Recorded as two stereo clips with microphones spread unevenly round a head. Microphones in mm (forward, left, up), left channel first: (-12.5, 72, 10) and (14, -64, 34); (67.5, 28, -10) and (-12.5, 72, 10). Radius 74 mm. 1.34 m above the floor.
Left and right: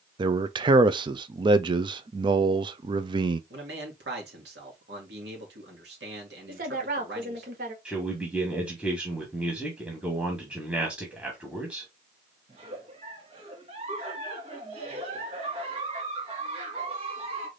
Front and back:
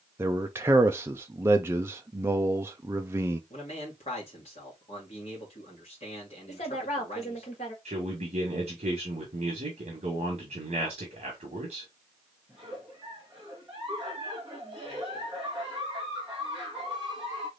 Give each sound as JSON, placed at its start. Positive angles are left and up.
{"t": 0.2, "sound": "a man speaking", "azimuth_deg": -135, "distance_m": 0.5}
{"t": 3.5, "sound": "a man speaking", "azimuth_deg": -75, "distance_m": 2.0}
{"t": 6.5, "sound": "a woman speaking", "azimuth_deg": -55, "distance_m": 1.8}
{"t": 7.8, "sound": "a man speaking", "azimuth_deg": -160, "distance_m": 1.7}
{"t": 12.5, "sound": "a giggle", "azimuth_deg": -125, "distance_m": 1.5}